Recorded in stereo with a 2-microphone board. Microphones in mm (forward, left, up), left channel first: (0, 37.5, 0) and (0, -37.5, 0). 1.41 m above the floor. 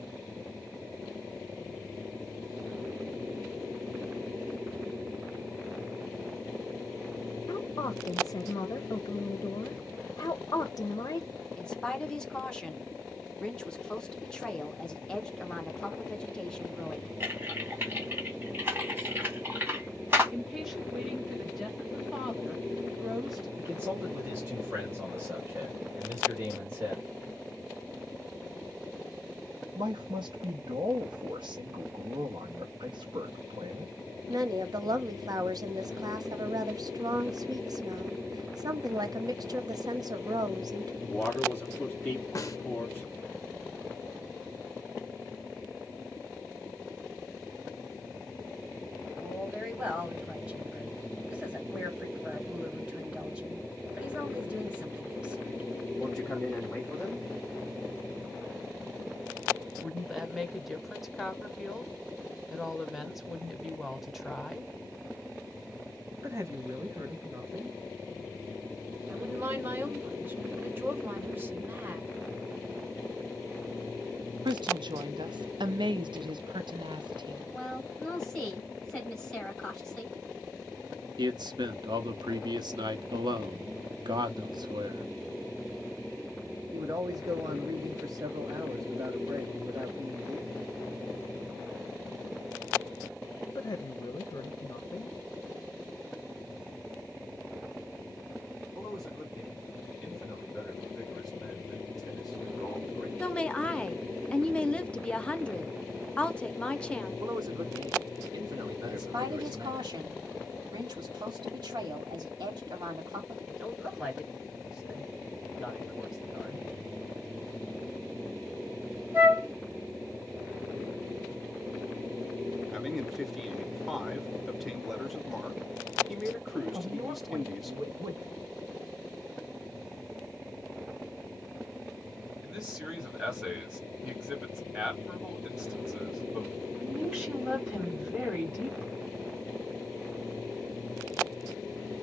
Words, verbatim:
How often, said Mother, opening the door. How often, Mike? In spite of his caution, Grinch was close to the trail as it edged around a clump of vegetation growing. Impatient waiting for the death of the father, Rose... He consulted with his two friends on the subject, and Mister Damon said, Life must be dull for a single girl on your iceberg planet. Many of the lovely flowers in this class have a rather strong, sweet smell. Something like a mixture of the scents of rose and... Water was a foot deep on the porch. Oh, very well, replied Juniper. This isn't rare freak for our Blue River to indulge in, but he's always doing something absurd. Won't you come in and wait with him? Wouldn't that make a difference, Copperfield? At all events, wouldn't it be well to try? But have you really heard of nothing? I wouldn't mind my own punishment, but a dwarf mind would seem mad. Crystal joined us, amazed at his pertinacity. Well, we'll see, said Miss Sarah cautiously. He had spent all the previous night alone, God knows where. He would always go on reading for several hours without a break and without being beaten. But have you really heard of nothing? Polo is a good game. Infinitely better for vigorous men than tennis or golf or anything. So may I, and you may live to be a hundred. I'll take my chance. Polo is a good game. Infinitely better for vigorous men. In spite of his caution, Grinch was close to betrayal as it edged around a clump of... It don't look like it, he said, nodding towards the yard. Having in fifteen eighty-five obtained letters of marque, he made a cruise to the East Indies. Wait, wait. In this series of essays, he exhibits admirable instances of... I knew she loved him very deeply.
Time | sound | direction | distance
7.5 | a woman speaking | 50° left (ahead or behind) | 0.5 m
11.6 | a woman speaking | 10° left (ahead or behind) | 0.9 m
17.2 | typing on a keyboard | 25° right (ahead or behind) | 1.6 m
20.3 | a woman speaking | 5° right (ahead or behind) | 0.9 m
23.6 | a man speaking | 30° right (ahead or behind) | 1.3 m
29.8 | a man speaking | 70° right (ahead or behind) | 0.7 m
34.3 | a woman speaking | 55° right (ahead or behind) | 0.7 m
41.0 | a man speaking | 20° left (ahead or behind) | 3 m
42.4 | a snare drum | 45° left (ahead or behind) | 0.6 m
49.2 | a woman speaking | 15° right (ahead or behind) | 2 m
56.0 | a man speaking | 10° left (ahead or behind) | 1.9 m
59.8 | a woman speaking | centre (ahead or behind) | 1.0 m
66.2 | a woman speaking | 40° right (ahead or behind) | 1.4 m
69.1 | a woman speaking | 25° right (ahead or behind) | 1.4 m
74.5 | a woman speaking | 85° right | 0.6 m
77.5 | a woman speaking | 10° left (ahead or behind) | 2.5 m
81.2 | a man speaking | 65° right (ahead or behind) | 0.8 m
86.7 | a man speaking | 45° right (ahead or behind) | 0.8 m
93.5 | a woman speaking | 60° left (ahead or behind) | 0.5 m
98.8 | a man speaking | 5° left (ahead or behind) | 2 m
103.2 | a woman speaking | 15° left (ahead or behind) | 0.6 m
107.2 | a man speaking | 65° right (ahead or behind) | 1.0 m
108.9 | a woman speaking | 75° right (ahead or behind) | 1.1 m
113.5 | a man speaking | 5° right (ahead or behind) | 2.5 m
119.1 | a flute | 20° right (ahead or behind) | 1.3 m
122.7 | a man speaking | centre (ahead or behind) | 0.8 m
126.7 | a man speaking | 55° right (ahead or behind) | 1.2 m
132.4 | a man speaking | 10° right (ahead or behind) | 2 m
136.8 | a woman speaking | 10° right (ahead or behind) | 2.5 m